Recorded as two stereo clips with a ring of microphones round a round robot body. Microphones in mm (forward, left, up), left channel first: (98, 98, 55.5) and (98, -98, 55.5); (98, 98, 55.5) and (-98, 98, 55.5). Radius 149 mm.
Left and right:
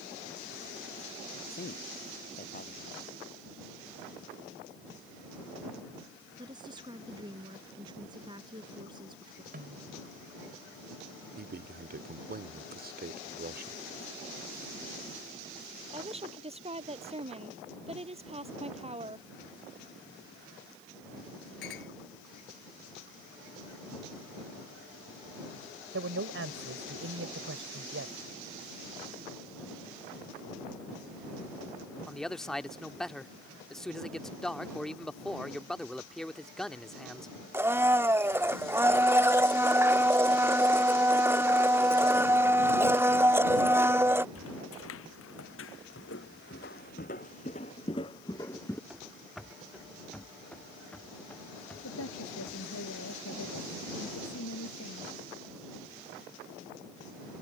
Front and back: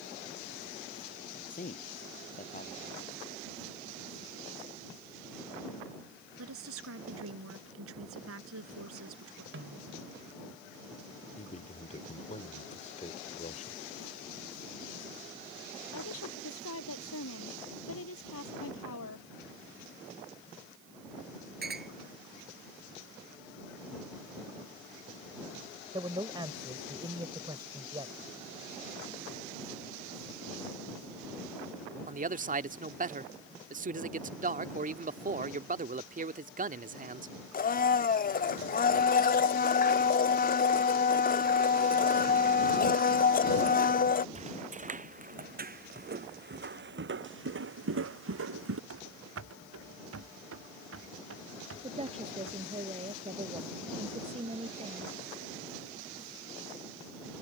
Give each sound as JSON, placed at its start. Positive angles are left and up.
{"t": 1.5, "sound": "a man speaking", "azimuth_deg": 50}
{"t": 6.4, "sound": "a woman speaking", "azimuth_deg": -165}
{"t": 9.5, "sound": "a snare drum", "azimuth_deg": -140}
{"t": 11.4, "sound": "a man speaking", "azimuth_deg": -55}
{"t": 15.9, "sound": "a woman speaking", "azimuth_deg": -30}
{"t": 21.6, "sound": "a clink", "azimuth_deg": 140}
{"t": 25.9, "sound": "a man speaking", "azimuth_deg": -105}
{"t": 32.1, "sound": "a man speaking", "azimuth_deg": 175}
{"t": 37.5, "sound": "a blender", "azimuth_deg": -15}
{"t": 44.4, "sound": "footsteps", "azimuth_deg": 125}
{"t": 48.9, "sound": "running footsteps", "azimuth_deg": 180}
{"t": 51.8, "sound": "a woman speaking", "azimuth_deg": 120}